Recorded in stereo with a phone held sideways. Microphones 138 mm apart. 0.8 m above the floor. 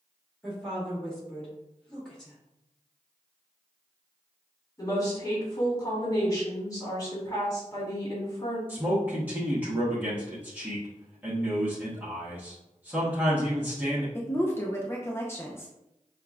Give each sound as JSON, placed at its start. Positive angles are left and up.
{"t": 0.4, "sound": "a woman speaking", "side_deg": 5, "distance_m": 2.0}
{"t": 4.8, "sound": "a woman speaking", "side_deg": 25, "distance_m": 2.0}
{"t": 8.7, "sound": "a man speaking", "side_deg": -15, "distance_m": 1.1}
{"t": 14.2, "sound": "a woman speaking", "side_deg": 20, "distance_m": 0.5}